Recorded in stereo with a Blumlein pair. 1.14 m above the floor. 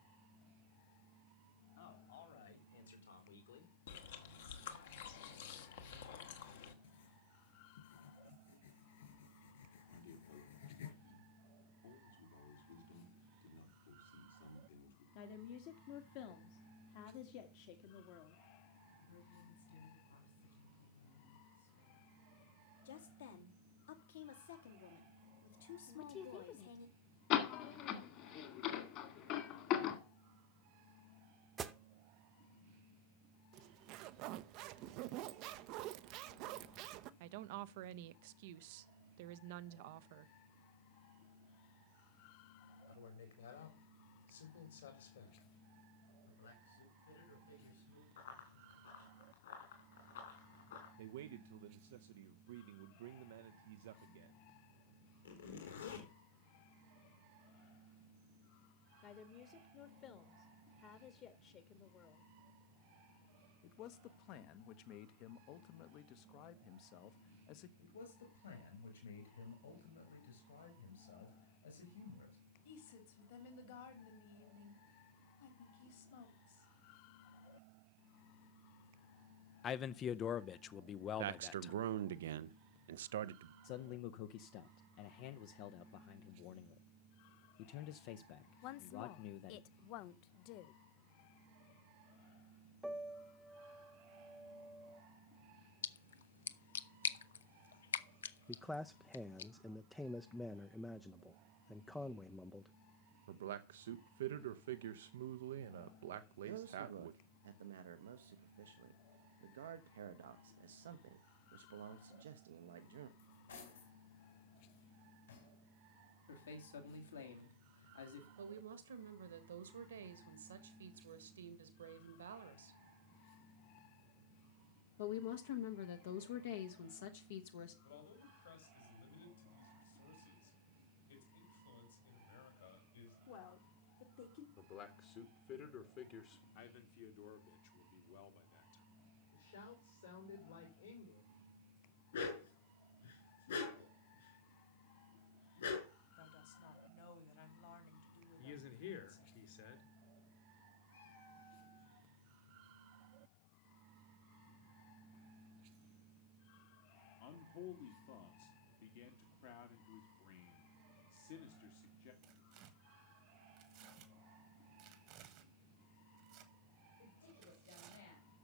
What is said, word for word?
Oh, all right, answered Tom weakly. Neither music nor films have as yet shaken the world. Just then, up came a second woman with two small what do you boys think hanging. I don't offer any excuse. There is none to offer. How do I make that out? Simple and satisfactory. Black suit fitted or figure smooth. They waited till the necessity of breathing would bring the manatees up again. Neither music nor films have as yet shaken the world. It was the plan which made him ultimately describe himself as a It was the plan which made him ultimately describe himself as a humorist. He sits with them in the garden in the evening. I think he smokes. Ivan Fyodorovich will be well Baxter by that time. Groaned again and started to... Suddenly Mukoki stopped, and a hand was held out behind him warningly. He turned his face back, Once and Rod more, knew that... it won't do. We clasped hands in the tamest manner imaginable, and Conway mumbled, "Her black suit fitted her figure smoothly in a black lace hat with..." At the matter most superficially, regard paradox as something which belongs to jesting in light journal. Her face suddenly flamed, as if... But we must remember that those were days when such feats were esteemed as brave and valorous. But we must remember that those were days when such feats were... But although the press is limited to these resources, its influence in America is... Well, if they can... Her black suit fitted her figures. Ivan Fyodorovich will be well by that time. The shouts sounded like England. Thou dost not know that I'm learning to do it. He isn't here, he said. Unholy thoughts began to crowd into his brain. Sinister suggestions. Ridiculous young man.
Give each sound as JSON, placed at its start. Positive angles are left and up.
{"t": 1.8, "sound": "a man speaking", "azimuth_deg": 55, "distance_m": 3.5}
{"t": 3.9, "sound": "chewing", "azimuth_deg": 60, "distance_m": 1.6}
{"t": 6.8, "sound": "writing", "azimuth_deg": 60, "distance_m": 4.5}
{"t": 9.9, "sound": "a man speaking", "azimuth_deg": 65, "distance_m": 3.0}
{"t": 15.2, "sound": "a woman speaking", "azimuth_deg": 45, "distance_m": 1.5}
{"t": 19.0, "sound": "a woman speaking", "azimuth_deg": 70, "distance_m": 6.0}
{"t": 22.9, "sound": "a woman speaking", "azimuth_deg": 65, "distance_m": 2.0}
{"t": 25.9, "sound": "a woman speaking", "azimuth_deg": 35, "distance_m": 1.4}
{"t": 27.3, "sound": "a door slam", "azimuth_deg": 40, "distance_m": 2.0}
{"t": 31.6, "sound": "an alarm", "azimuth_deg": -20, "distance_m": 1.0}
{"t": 33.5, "sound": "a zipper", "azimuth_deg": -40, "distance_m": 0.7}
{"t": 37.2, "sound": "a woman speaking", "azimuth_deg": -50, "distance_m": 0.7}
{"t": 42.9, "sound": "a man speaking", "azimuth_deg": 65, "distance_m": 4.0}
{"t": 46.3, "sound": "a man speaking", "azimuth_deg": 65, "distance_m": 5.5}
{"t": 48.2, "sound": "running footsteps", "azimuth_deg": 60, "distance_m": 4.0}
{"t": 51.0, "sound": "a man speaking", "azimuth_deg": -55, "distance_m": 0.7}
{"t": 55.2, "sound": "a zipper", "azimuth_deg": 70, "distance_m": 3.5}
{"t": 59.0, "sound": "a woman speaking", "azimuth_deg": 35, "distance_m": 1.5}
{"t": 63.6, "sound": "a man speaking", "azimuth_deg": 40, "distance_m": 1.0}
{"t": 67.8, "sound": "a man speaking", "azimuth_deg": 65, "distance_m": 5.5}
{"t": 72.7, "sound": "a woman speaking", "azimuth_deg": 60, "distance_m": 3.0}
{"t": 79.6, "sound": "a man speaking", "azimuth_deg": 25, "distance_m": 0.6}
{"t": 81.2, "sound": "a man speaking", "azimuth_deg": -60, "distance_m": 0.6}
{"t": 83.6, "sound": "a man speaking", "azimuth_deg": 45, "distance_m": 0.7}
{"t": 88.6, "sound": "a woman speaking", "azimuth_deg": 40, "distance_m": 0.7}
{"t": 92.8, "sound": "a piano", "azimuth_deg": -5, "distance_m": 1.0}
{"t": 95.8, "sound": "a splash", "azimuth_deg": 65, "distance_m": 0.7}
{"t": 98.5, "sound": "a man speaking", "azimuth_deg": 5, "distance_m": 0.6}
{"t": 103.3, "sound": "a man speaking", "azimuth_deg": -60, "distance_m": 0.7}
{"t": 106.5, "sound": "a man speaking", "azimuth_deg": -60, "distance_m": 0.9}
{"t": 113.2, "sound": "cutlery clinking", "azimuth_deg": 70, "distance_m": 4.5}
{"t": 116.3, "sound": "a man speaking", "azimuth_deg": 70, "distance_m": 2.5}
{"t": 118.4, "sound": "a woman speaking", "azimuth_deg": -65, "distance_m": 1.7}
{"t": 125.0, "sound": "a woman speaking", "azimuth_deg": 60, "distance_m": 1.2}
{"t": 127.8, "sound": "a man speaking", "azimuth_deg": 65, "distance_m": 4.0}
{"t": 133.3, "sound": "a woman speaking", "azimuth_deg": 55, "distance_m": 1.9}
{"t": 134.6, "sound": "a man speaking", "azimuth_deg": 40, "distance_m": 1.5}
{"t": 136.6, "sound": "a man speaking", "azimuth_deg": 50, "distance_m": 1.8}
{"t": 139.3, "sound": "a woman speaking", "azimuth_deg": 70, "distance_m": 3.5}
{"t": 142.1, "sound": "a dog barking", "azimuth_deg": 65, "distance_m": 5.5}
{"t": 146.2, "sound": "a woman speaking", "azimuth_deg": 55, "distance_m": 2.5}
{"t": 148.4, "sound": "a man speaking", "azimuth_deg": 50, "distance_m": 3.0}
{"t": 150.9, "sound": "a cat meowing", "azimuth_deg": 65, "distance_m": 7.0}
{"t": 157.2, "sound": "a man speaking", "azimuth_deg": 55, "distance_m": 1.6}
{"t": 162.2, "sound": "tearing paper", "azimuth_deg": -40, "distance_m": 1.4}
{"t": 167.0, "sound": "a woman speaking", "azimuth_deg": 65, "distance_m": 4.5}